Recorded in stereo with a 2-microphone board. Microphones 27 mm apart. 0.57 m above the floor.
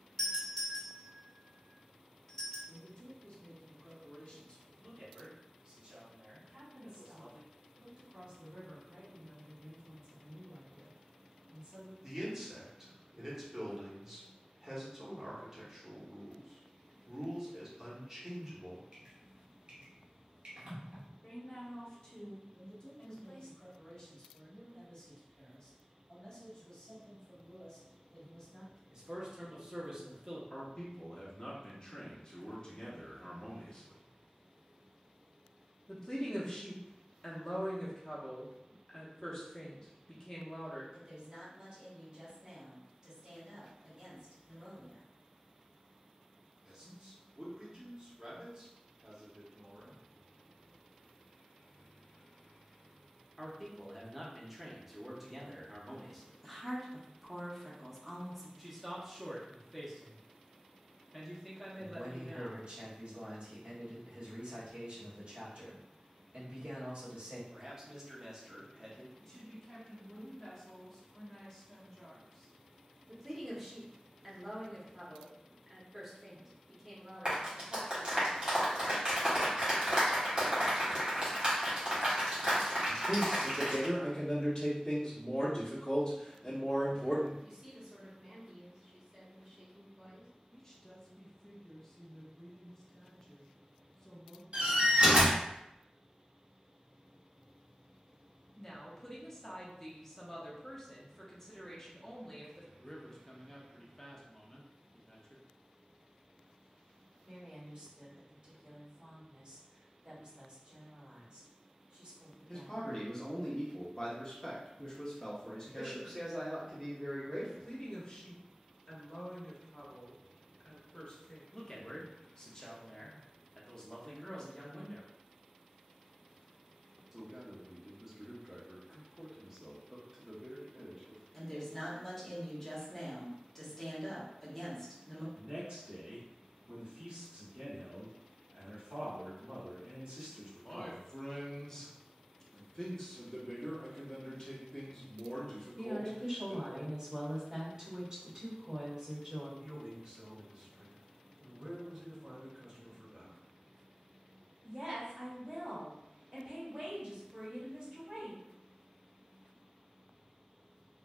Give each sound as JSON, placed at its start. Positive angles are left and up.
{"t": 0.2, "sound": "a doorbell", "side_deg": 25, "distance_m": 1.6}
{"t": 2.7, "sound": "a man speaking", "side_deg": 40, "distance_m": 0.9}
{"t": 4.8, "sound": "a man speaking", "side_deg": -35, "distance_m": 2.0}
{"t": 6.4, "sound": "a woman speaking", "side_deg": -40, "distance_m": 1.8}
{"t": 12.0, "sound": "a man speaking", "side_deg": -20, "distance_m": 1.0}
{"t": 18.9, "sound": "dripping", "side_deg": -45, "distance_m": 1.8}
{"t": 21.2, "sound": "a woman speaking", "side_deg": 35, "distance_m": 1.2}
{"t": 22.5, "sound": "a man speaking", "side_deg": 30, "distance_m": 1.5}
{"t": 28.9, "sound": "a man speaking", "side_deg": -30, "distance_m": 0.6}
{"t": 30.5, "sound": "a man speaking", "side_deg": 35, "distance_m": 0.9}
{"t": 35.9, "sound": "a woman speaking", "side_deg": 30, "distance_m": 0.8}
{"t": 40.9, "sound": "a woman speaking", "side_deg": -40, "distance_m": 1.9}
{"t": 46.6, "sound": "a man speaking", "side_deg": -30, "distance_m": 0.9}
{"t": 53.4, "sound": "a man speaking", "side_deg": -5, "distance_m": 0.7}
{"t": 56.4, "sound": "a woman speaking", "side_deg": 0, "distance_m": 0.7}
{"t": 58.6, "sound": "a man speaking", "side_deg": -5, "distance_m": 0.6}
{"t": 61.8, "sound": "a man speaking", "side_deg": -50, "distance_m": 1.8}
{"t": 67.5, "sound": "a man speaking", "side_deg": -20, "distance_m": 0.7}
{"t": 69.2, "sound": "a woman speaking", "side_deg": 20, "distance_m": 1.2}
{"t": 73.1, "sound": "a woman speaking", "side_deg": -10, "distance_m": 0.8}
{"t": 77.2, "sound": "a clap", "side_deg": -35, "distance_m": 1.2}
{"t": 82.9, "sound": "a man speaking", "side_deg": 20, "distance_m": 1.1}
{"t": 87.4, "sound": "a woman speaking", "side_deg": -25, "distance_m": 1.2}
{"t": 90.5, "sound": "a woman speaking", "side_deg": 20, "distance_m": 0.6}
{"t": 94.5, "sound": "a door slam", "side_deg": -50, "distance_m": 0.9}
{"t": 98.6, "sound": "a woman speaking", "side_deg": 15, "distance_m": 0.7}
{"t": 102.8, "sound": "a man speaking", "side_deg": 20, "distance_m": 0.6}
{"t": 107.2, "sound": "a woman speaking", "side_deg": -45, "distance_m": 2.0}
{"t": 112.5, "sound": "a man speaking", "side_deg": 30, "distance_m": 0.8}
{"t": 115.7, "sound": "a man speaking", "side_deg": -20, "distance_m": 1.3}
{"t": 117.5, "sound": "a woman speaking", "side_deg": 45, "distance_m": 1.0}
{"t": 121.5, "sound": "a man speaking", "side_deg": 25, "distance_m": 0.7}
{"t": 127.1, "sound": "a man speaking", "side_deg": -15, "distance_m": 0.7}
{"t": 131.3, "sound": "a woman speaking", "side_deg": 15, "distance_m": 1.0}
{"t": 135.3, "sound": "a man speaking", "side_deg": -45, "distance_m": 1.7}
{"t": 140.6, "sound": "a man speaking", "side_deg": 20, "distance_m": 0.6}
{"t": 142.5, "sound": "a man speaking", "side_deg": 30, "distance_m": 1.1}
{"t": 145.8, "sound": "a woman speaking", "side_deg": -30, "distance_m": 1.8}
{"t": 149.6, "sound": "a man speaking", "side_deg": -35, "distance_m": 1.8}
{"t": 154.6, "sound": "a woman speaking", "side_deg": -40, "distance_m": 1.8}